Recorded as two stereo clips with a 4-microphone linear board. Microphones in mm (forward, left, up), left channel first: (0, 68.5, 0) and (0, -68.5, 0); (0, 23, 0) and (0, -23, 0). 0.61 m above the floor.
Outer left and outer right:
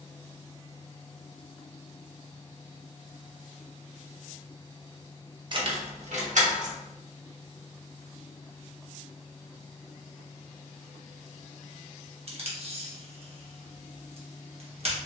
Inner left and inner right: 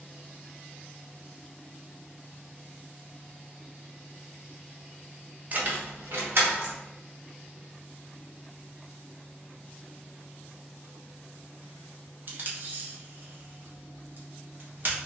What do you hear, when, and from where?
5.5 s keys jangling: 35° right (ahead or behind), 0.5 m; by 6.7 s 70° right (ahead or behind), 1.2 m
12.3 s tape being pulled: 45° right (ahead or behind), 0.8 m